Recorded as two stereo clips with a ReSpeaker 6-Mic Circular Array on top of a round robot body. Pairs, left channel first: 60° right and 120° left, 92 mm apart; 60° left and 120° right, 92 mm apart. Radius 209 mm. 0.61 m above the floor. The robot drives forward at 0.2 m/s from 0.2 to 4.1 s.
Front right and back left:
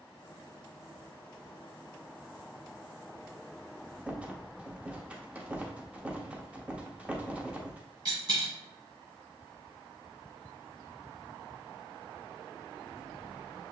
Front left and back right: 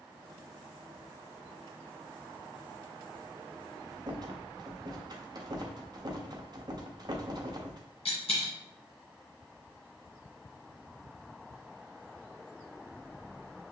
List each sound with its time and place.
4.1 s a rattle: 165° right, 0.7 m
8.1 s a dropped coin: 75° left, 1.9 m